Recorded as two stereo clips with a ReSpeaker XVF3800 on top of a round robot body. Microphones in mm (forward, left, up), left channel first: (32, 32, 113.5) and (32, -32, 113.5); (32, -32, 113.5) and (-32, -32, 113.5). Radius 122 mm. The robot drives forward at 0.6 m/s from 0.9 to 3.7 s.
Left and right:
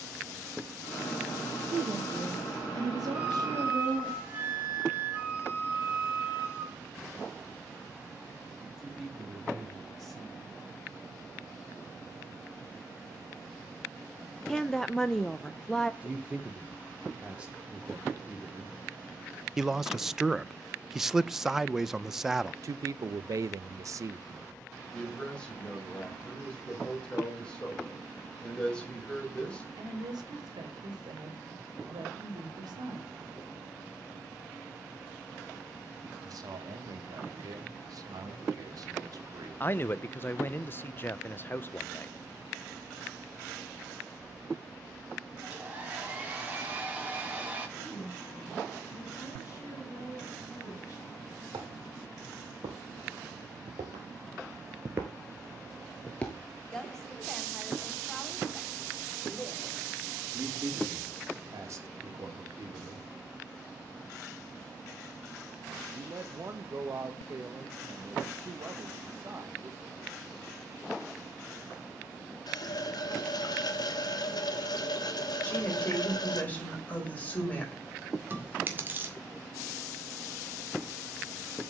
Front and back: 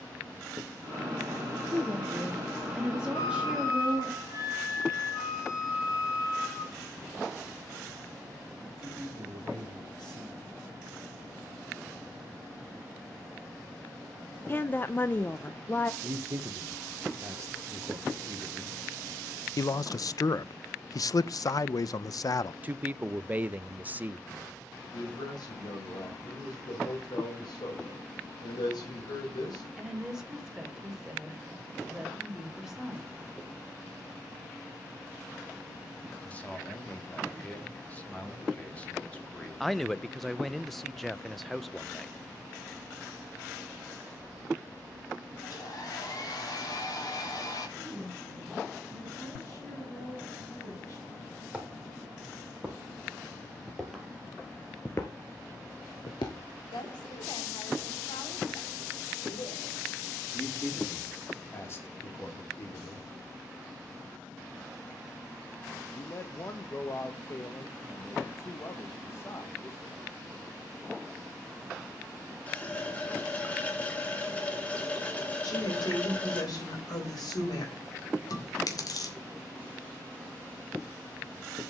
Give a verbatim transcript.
Por favor. Hani biz uğraşıyoruz. Hand that money over. Lie. He lost a stirrup. He slipped sideways on the saddle. Two people were bathing in the sea. The aggressive young lad. It was the hotel in Stoke. And as he heard this, and in this respect he said, let him be your son. I saw Emily had a big, smiling face and was free. I knew it because I went in to see Jeff in his house one night. Of the Sumer.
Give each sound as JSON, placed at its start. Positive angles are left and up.
{"t": 1.7, "sound": "a woman speaking", "azimuth_deg": -80, "distance_m": 2.0}
{"t": 3.1, "sound": "a flute", "azimuth_deg": -15, "distance_m": 3.5}
{"t": 8.8, "sound": "a man speaking", "azimuth_deg": 0, "distance_m": 5.5}
{"t": 14.5, "sound": "a woman speaking", "azimuth_deg": 15, "distance_m": 0.7}
{"t": 16.0, "sound": "a man speaking", "azimuth_deg": -155, "distance_m": 1.2}
{"t": 19.6, "sound": "a man speaking", "azimuth_deg": -5, "distance_m": 0.5}
{"t": 22.6, "sound": "a man speaking", "azimuth_deg": -115, "distance_m": 0.7}
{"t": 24.9, "sound": "a man speaking", "azimuth_deg": 15, "distance_m": 4.5}
{"t": 29.8, "sound": "a woman speaking", "azimuth_deg": -95, "distance_m": 3.0}
{"t": 36.2, "sound": "a man speaking", "azimuth_deg": -70, "distance_m": 2.5}
{"t": 39.6, "sound": "a man speaking", "azimuth_deg": 85, "distance_m": 0.5}
{"t": 45.4, "sound": "a hair dryer", "azimuth_deg": -20, "distance_m": 3.5}
{"t": 47.8, "sound": "a woman speaking", "azimuth_deg": 60, "distance_m": 3.5}
{"t": 51.5, "sound": "footsteps", "azimuth_deg": -105, "distance_m": 3.0}
{"t": 56.6, "sound": "a woman speaking", "azimuth_deg": 10, "distance_m": 2.5}
{"t": 60.3, "sound": "a man speaking", "azimuth_deg": -50, "distance_m": 3.0}
{"t": 65.9, "sound": "a man speaking", "azimuth_deg": -45, "distance_m": 1.2}
{"t": 72.5, "sound": "a running tap", "azimuth_deg": 75, "distance_m": 0.9}
{"t": 75.4, "sound": "a woman speaking", "azimuth_deg": 25, "distance_m": 5.0}
{"t": 78.3, "sound": "chewing", "azimuth_deg": -25, "distance_m": 2.0}